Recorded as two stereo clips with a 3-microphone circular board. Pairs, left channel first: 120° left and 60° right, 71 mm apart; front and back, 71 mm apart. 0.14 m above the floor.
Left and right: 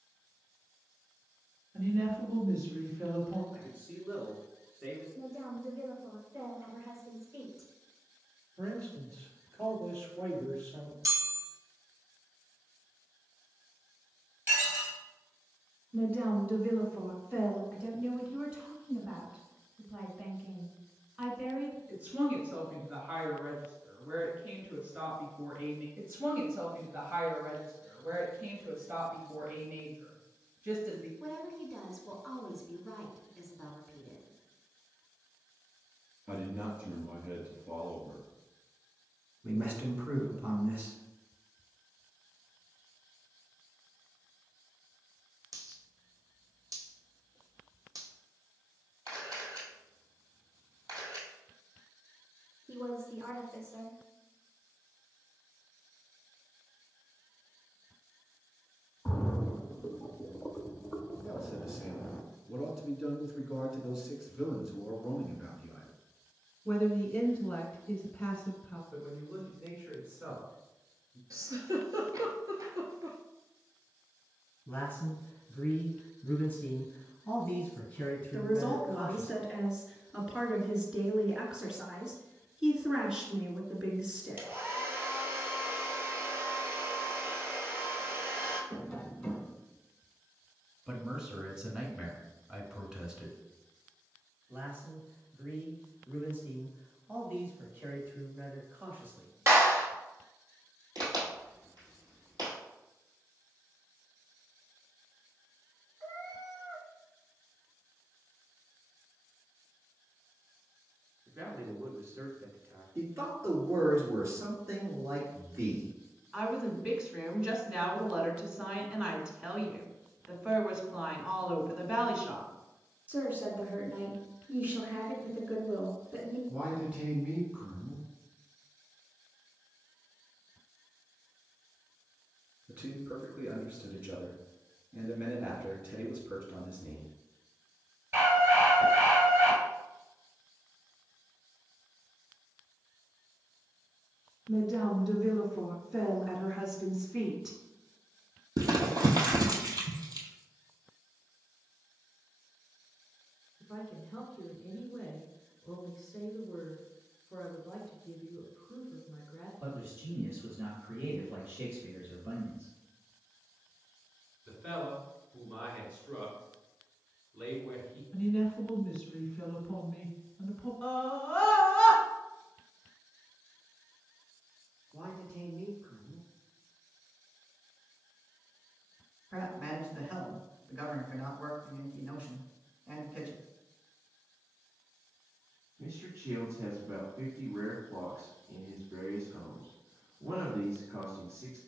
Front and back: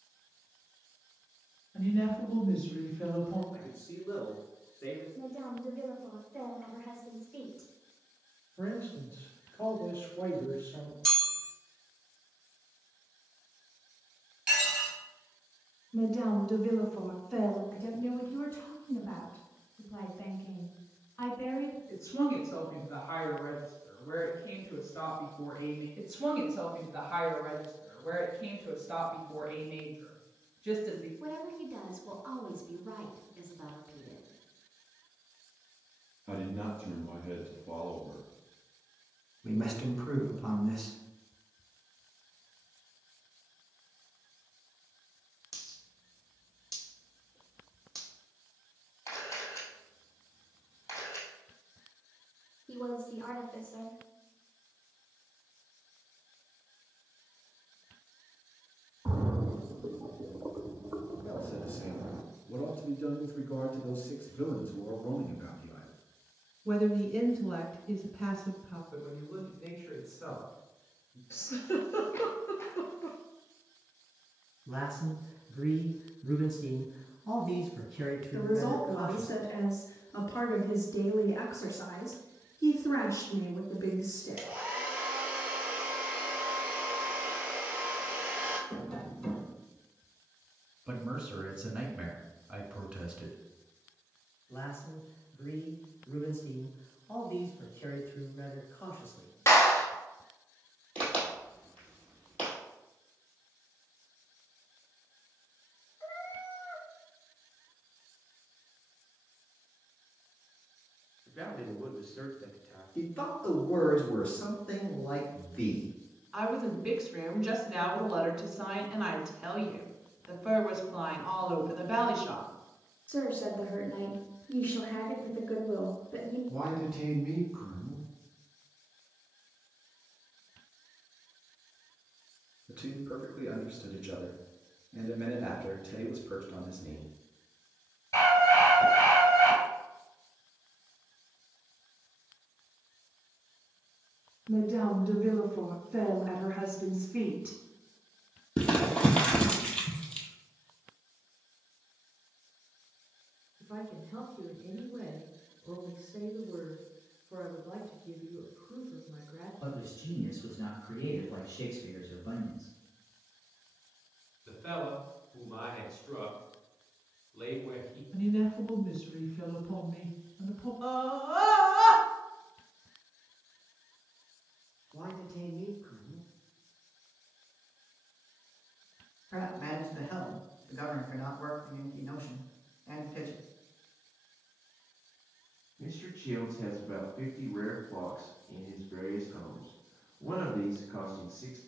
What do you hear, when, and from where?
1.7 s a woman speaking: 75° right, 2 m
3.5 s a man speaking: 15° right, 1.2 m
5.2 s a woman speaking: 90° right, 2.5 m
8.6 s a man speaking: 55° right, 2 m
11.1 s a chime: 80° right, 1.9 m
14.5 s dishes clattering: 105° right, 1.9 m
15.9 s a woman speaking: 90° right, 1.2 m
17.7 s a woman speaking: straight ahead, 1.3 m
21.9 s a woman speaking: 5° right, 1.6 m
26.0 s a woman speaking: 100° right, 1.9 m
31.2 s a woman speaking: 145° right, 1.1 m
36.3 s a man speaking: 120° right, 1.9 m
39.4 s a man speaking: 85° right, 1.4 m
45.5 s a dropped coin: 85° right, 1.3 m
49.1 s a camera shutter: 45° right, 1.9 m
52.7 s a woman speaking: 55° right, 1.5 m
59.0 s a splash: 170° right, 0.6 m
61.2 s a man speaking: 15° left, 1.3 m
66.7 s a woman speaking: 70° left, 1.2 m
68.9 s a man speaking: 85° right, 1.4 m
71.3 s a giggle: 45° right, 0.9 m
74.7 s a man speaking: 100° left, 1.7 m
78.3 s a woman speaking: 10° left, 1.8 m
84.4 s a hair dryer: 115° right, 0.9 m
88.7 s tapping: 60° left, 0.9 m
90.9 s a man speaking: 125° right, 1.2 m
94.5 s a man speaking: 15° right, 1.6 m
99.5 s a clap: 35° right, 1.8 m
101.0 s a crack: 70° right, 2.5 m
106.0 s a cat meowing: 55° right, 1.4 m
111.3 s a man speaking: 80° right, 1.4 m
113.0 s a man speaking: 65° right, 2 m
116.3 s a woman speaking: 115° right, 1.1 m
123.1 s a woman speaking: 30° right, 1.2 m
126.5 s a man speaking: 105° right, 1.5 m
132.7 s a man speaking: 110° right, 2 m
138.1 s a scream: 25° right, 2.0 m
144.5 s a woman speaking: 135° right, 1.8 m
148.6 s crumpling: 75° right, 0.8 m
153.6 s a woman speaking: 160° right, 1.6 m
159.6 s a man speaking: 25° right, 1.4 m
164.5 s a man speaking: 75° right, 1.8 m
168.1 s a woman speaking: 60° left, 1.2 m
170.8 s a scream: 80° left, 1.3 m
174.9 s a man speaking: 35° right, 1.8 m
179.3 s a man speaking: 15° right, 1.6 m
185.8 s a man speaking: 50° right, 1.5 m